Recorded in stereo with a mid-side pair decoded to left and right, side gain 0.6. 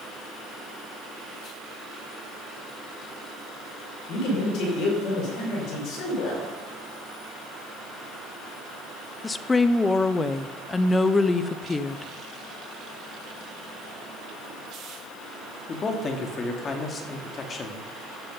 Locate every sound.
4.1 s a man speaking: 60° left, 6.5 m
9.2 s a woman speaking: 20° left, 0.9 m
15.7 s a man speaking: 35° left, 2.5 m